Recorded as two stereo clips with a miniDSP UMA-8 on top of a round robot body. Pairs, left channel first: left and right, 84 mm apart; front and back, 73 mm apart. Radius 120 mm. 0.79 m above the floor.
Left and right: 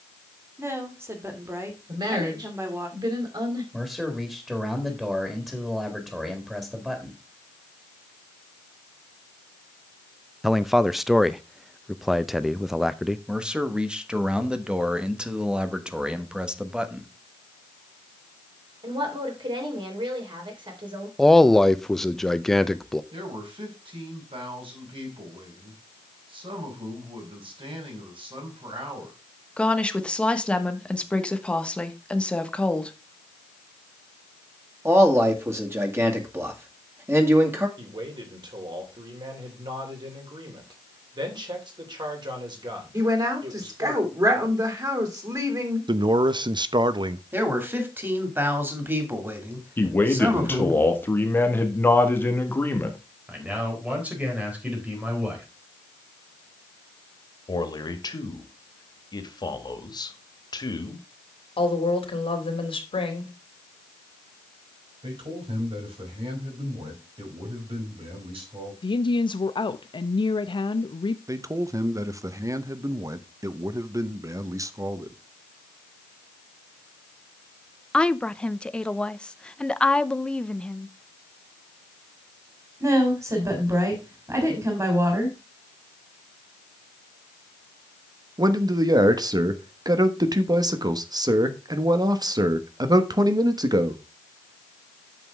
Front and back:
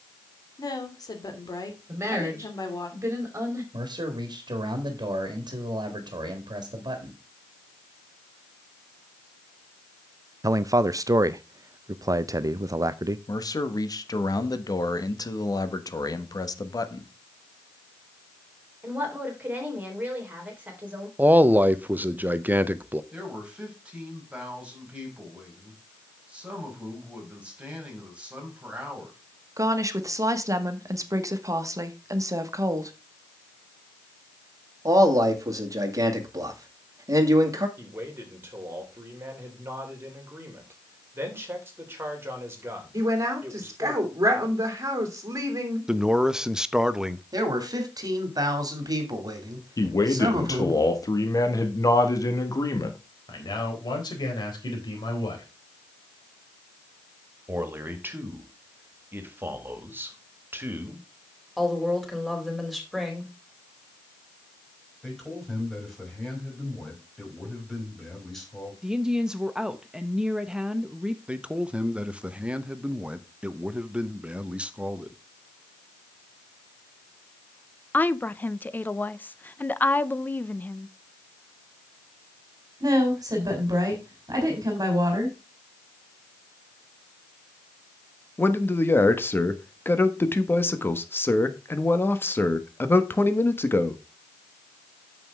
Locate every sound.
0.6 s a woman speaking: 30° right, 2.5 m
1.9 s a woman speaking: 130° right, 4 m
3.7 s a man speaking: 170° right, 1.9 m
10.4 s a man speaking: 175° right, 0.6 m
13.3 s a man speaking: 10° right, 1.4 m
18.8 s a woman speaking: 115° right, 4 m
21.2 s a man speaking: 170° left, 0.7 m
23.1 s a man speaking: 110° right, 4.5 m
29.6 s a woman speaking: 165° left, 1.5 m
34.9 s a man speaking: 150° right, 2 m
37.8 s a man speaking: 125° right, 3 m
42.9 s a woman speaking: 135° right, 3 m
45.9 s a man speaking: 100° right, 0.9 m
47.3 s a man speaking: 155° right, 2.5 m
49.8 s a man speaking: 25° left, 1.7 m
53.3 s a man speaking: 15° right, 4 m
57.5 s a man speaking: 120° left, 1.8 m
61.6 s a woman speaking: 90° left, 3 m
65.0 s a man speaking: 85° right, 6.5 m
68.8 s a woman speaking: 100° left, 0.7 m
71.3 s a man speaking: 115° right, 1.1 m
77.9 s a woman speaking: 25° left, 0.7 m
82.8 s a woman speaking: 145° right, 3 m
88.4 s a man speaking: 55° right, 1.4 m